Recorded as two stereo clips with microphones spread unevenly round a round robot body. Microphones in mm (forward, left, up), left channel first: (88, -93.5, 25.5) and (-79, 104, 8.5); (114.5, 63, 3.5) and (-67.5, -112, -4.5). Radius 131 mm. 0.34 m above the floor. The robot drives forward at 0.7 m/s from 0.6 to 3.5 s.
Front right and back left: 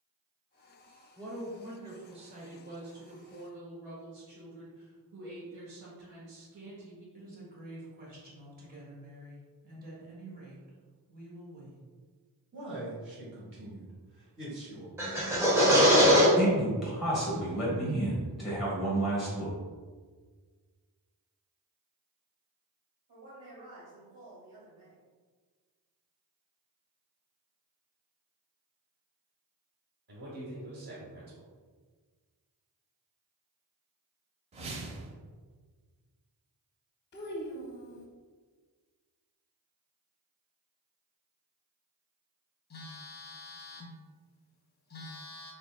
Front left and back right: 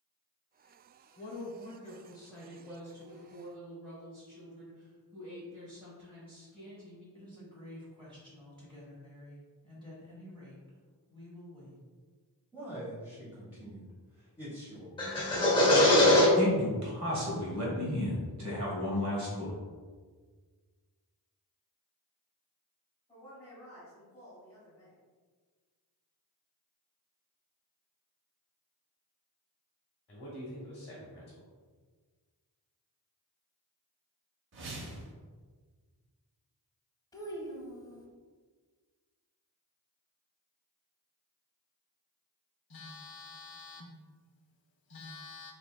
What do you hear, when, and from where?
1.2 s a woman speaking: 35° left, 1.0 m; by 7.0 s 160° left, 1.4 m
7.1 s a woman speaking: 160° left, 1.3 m
12.5 s a man speaking: 145° left, 1.7 m
15.0 s a drill: 80° left, 1.1 m
16.4 s a man speaking: 145° right, 1.7 m
23.1 s a woman speaking: 125° left, 1.8 m
30.1 s a man speaking: 105° left, 1.3 m
34.5 s a whoosh: 170° right, 0.6 m
37.1 s a child speaking: 25° right, 0.6 m
42.7 s a phone buzzing: 5° left, 0.6 m